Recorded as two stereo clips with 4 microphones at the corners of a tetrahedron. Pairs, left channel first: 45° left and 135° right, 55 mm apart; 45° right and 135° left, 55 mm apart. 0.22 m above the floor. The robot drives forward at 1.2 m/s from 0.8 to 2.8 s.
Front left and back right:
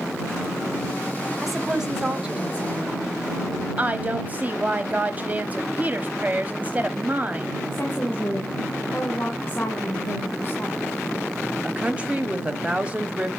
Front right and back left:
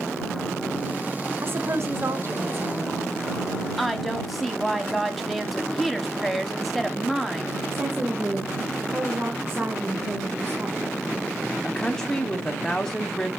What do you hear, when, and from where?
1.4 s a woman speaking: 140° left, 2.5 m; by 3.0 s 160° left, 3.5 m
3.8 s a woman speaking: 140° right, 1.0 m
7.7 s a woman speaking: 95° left, 2.0 m
11.6 s a woman speaking: 115° right, 1.0 m